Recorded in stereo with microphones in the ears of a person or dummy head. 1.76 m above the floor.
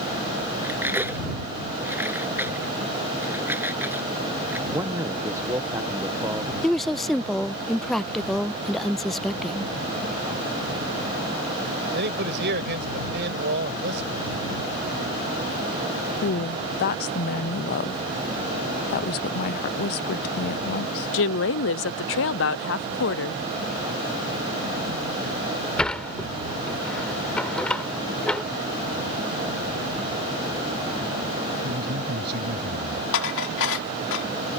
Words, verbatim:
One night, this wolf happened to fall. They were so simple, impractical, and unsuspecting. Then he put his ear against the thin wall and listened. Ooh, that's the man you love. That was what my heart whispered to me at once. Jim Lane lives up the trail about half a quarter.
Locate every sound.
0.6 s cutlery clinking: 15° right (ahead or behind)
4.7 s a man speaking: 15° right (ahead or behind)
6.6 s a woman speaking: centre (ahead or behind)
11.9 s a man speaking: 65° right (ahead or behind)
16.2 s a woman speaking: 45° left (ahead or behind)
21.1 s a woman speaking: 60° left (ahead or behind)
25.8 s a sliding door: 5° left (ahead or behind)
31.6 s a man speaking: 60° right (ahead or behind)
33.1 s dishes clattering: 65° left (ahead or behind)